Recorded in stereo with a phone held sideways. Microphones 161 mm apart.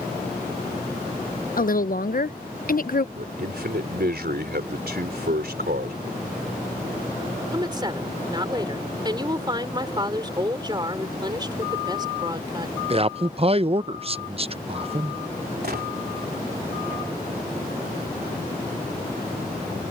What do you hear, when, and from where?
1.6 s a woman speaking: 60° left (ahead or behind)
3.1 s a man speaking: 80° right
7.5 s a woman speaking: 25° right (ahead or behind)
12.9 s a man speaking: 40° right (ahead or behind)
15.6 s a gunshot: 75° right (ahead or behind)